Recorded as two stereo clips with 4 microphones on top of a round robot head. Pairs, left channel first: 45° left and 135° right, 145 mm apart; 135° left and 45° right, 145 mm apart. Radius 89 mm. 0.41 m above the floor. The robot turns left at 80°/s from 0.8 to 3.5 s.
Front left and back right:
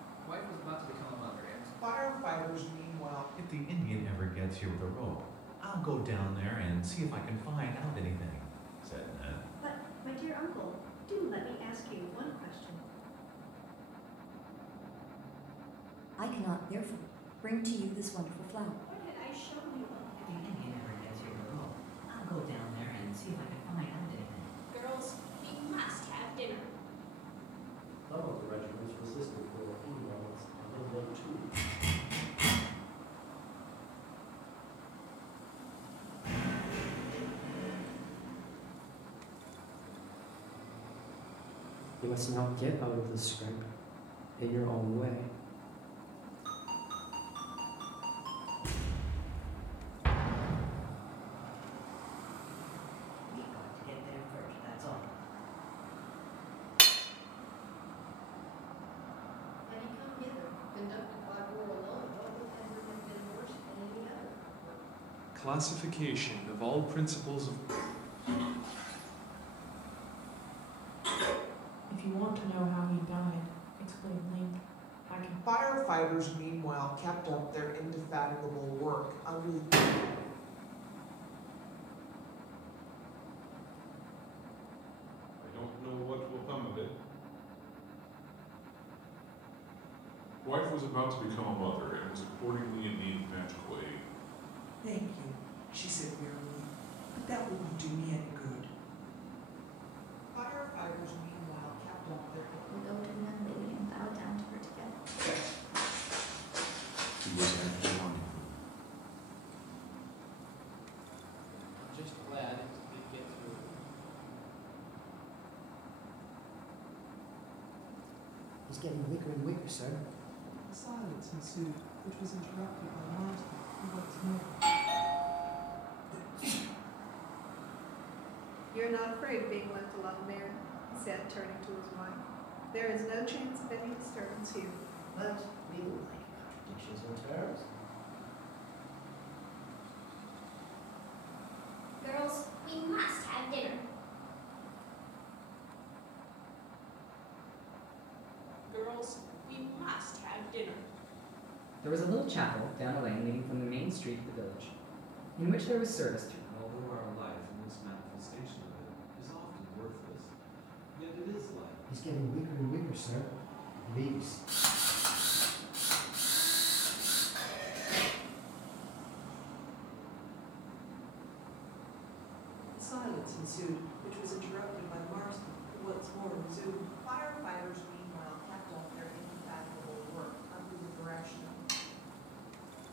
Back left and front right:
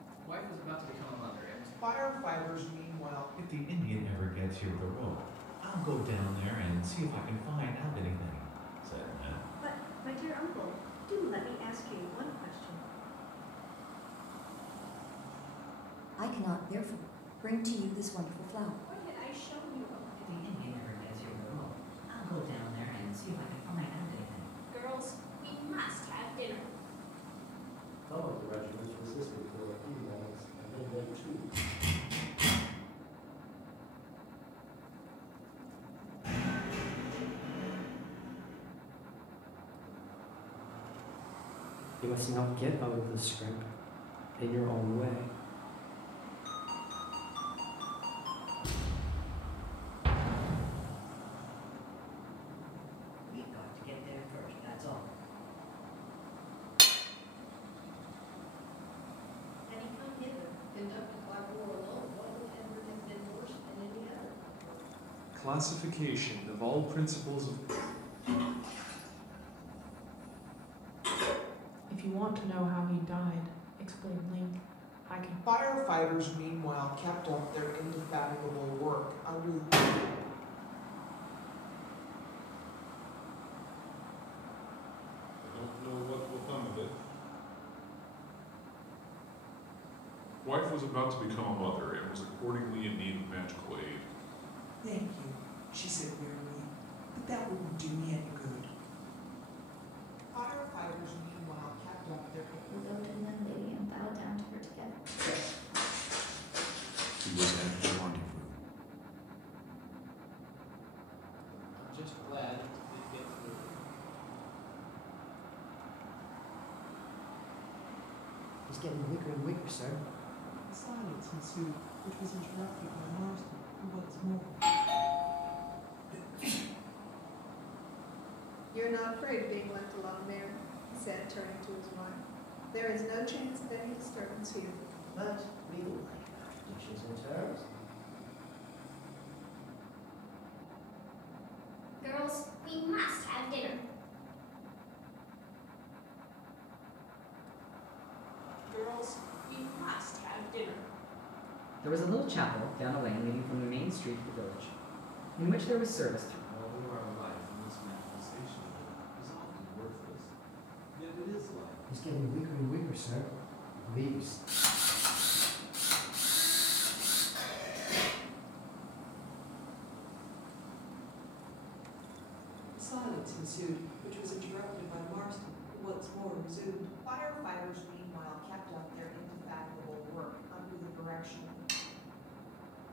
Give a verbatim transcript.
Wife was about to become a mother, and firefighters meanwhile... If the Indian ever gets here with a rope, I'll go down there and see if I can find out anything, said Ned. But, my dear uncle, do let me ask you one question. I cannot, therefore, bring to you this wonderful flower. What did I show you? If the Indian ever gets here with a rope, I'll go down there and see if I can find out anything. Girls, we must have dinner. Some of the regiments resisted for a few moments, and then they too. You must not get out of the script in your own way. We've got to get there first, that's all. Had he come hither, conducted by war alone, what would ever have been worse than any other? Classification of all principles of... If you want to know how he died, explained Link, I can... Firefighters, meanwhile, kept up their indefatigable work under the... I don't know what will come of it. Wife was about to become a mother and was accordingly in need of magical aid. Thank you, she said wearily, but that wouldn't do me any good. Firefighters, meanwhile, kept up their... We go to Lily and bow down to her together. He was at his rendezvous. I'm just glad it did get through. He's getting weaker and weaker, sir. A silence ensued, which was interrupted by Marston, who once more. You're not afraid of being left alone there, he said, turning to his wife. There is no chance of any disturbance here. But we will like contradictions and terms. Girls, we must have dinner. Girls, we must have dinner. There was a little chapel down a lane leading from the main street of the village, in which there was service to although our life in this manifestation is often worthless, yet it is life. He's getting weaker and weaker, sir. Leaves. Silence ensued, which was interrupted by Marston, who once more resumed. Firefighters, meanwhile, kept up their indefatigable work under the direction of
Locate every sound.
0.2 s a man speaking: 60° right, 2.5 m; by 1.7 s 135° right, 2.5 m
1.8 s a woman speaking: 110° right, 2.0 m; by 3.3 s 135° left, 2.0 m
3.4 s a man speaking: 40° right, 1.3 m; by 9.4 s 50° right, 1.3 m
9.6 s a woman speaking: 80° left, 1.6 m
16.2 s a woman speaking: 95° left, 0.8 m
18.8 s a woman speaking: 80° left, 1.5 m
20.1 s a man speaking: 5° left, 1.6 m
24.7 s a woman speaking: 115° right, 1.2 m
28.1 s a man speaking: 155° right, 2.5 m
31.5 s a zipper: 20° right, 1.3 m
36.2 s knocking: 95° left, 1.9 m
42.0 s a man speaking: 80° left, 0.8 m
46.5 s a ringtone: 160° left, 2 m
48.6 s an explosion: 110° left, 0.6 m
50.0 s an explosion: 30° right, 0.7 m
53.3 s a man speaking: 155° left, 1.6 m
56.8 s hammering: 25° right, 0.8 m
59.7 s a woman speaking: 165° left, 2 m
65.3 s a man speaking: 50° right, 0.7 m
67.7 s a toilet flushing: 95° left, 1.8 m
71.9 s a woman speaking: 40° left, 1.0 m
75.5 s a woman speaking: 105° left, 1.1 m
79.7 s a door slam: 140° right, 1.8 m
85.4 s a man speaking: 150° left, 1.7 m
90.5 s a man speaking: 55° left, 1.2 m
94.8 s a woman speaking: 80° right, 1.2 m
100.3 s a woman speaking: 80° left, 2.5 m
102.7 s a woman speaking: 140° left, 1.4 m
105.1 s footsteps: 145° left, 2 m; by 108.0 s 90° left, 0.6 m
107.2 s a man speaking: 45° left, 0.8 m
111.8 s a man speaking: straight behind, 1.2 m
118.7 s a man speaking: 150° right, 0.8 m
120.7 s a woman speaking: 80° right, 1.2 m
124.5 s a doorbell: 160° right, 1.9 m
126.1 s a sneeze: 115° right, 1.4 m
128.7 s a woman speaking: 155° left, 1.0 m
135.2 s a man speaking: 155° right, 2 m
142.0 s a woman speaking: 115° left, 2 m
148.7 s a woman speaking: 175° right, 1.0 m
151.8 s a man speaking: 165° left, 2.5 m
156.5 s a man speaking: 165° right, 1.8 m
161.9 s a man speaking: 45° left, 1.4 m
164.5 s a drill: 125° left, 1.6 m
167.3 s dishes clattering: 170° left, 2.5 m
172.8 s a woman speaking: 25° right, 1.3 m
177.1 s a woman speaking: 160° left, 1.6 m
181.7 s sawing: 25° right, 1.2 m